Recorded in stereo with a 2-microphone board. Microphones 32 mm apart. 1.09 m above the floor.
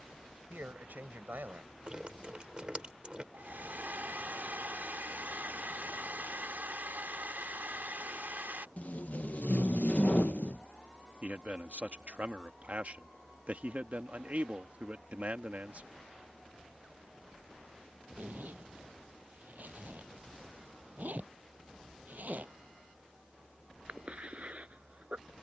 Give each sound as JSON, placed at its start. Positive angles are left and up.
{"t": 0.5, "sound": "a man speaking", "side_deg": -80}
{"t": 1.9, "sound": "dripping", "side_deg": -30}
{"t": 3.3, "sound": "a hair dryer", "side_deg": -85}
{"t": 8.8, "sound": "tape being pulled", "side_deg": 55}
{"t": 11.2, "sound": "a man speaking", "side_deg": -50}
{"t": 18.2, "sound": "a zipper", "side_deg": -60}
{"t": 23.9, "sound": "a cough", "side_deg": -45}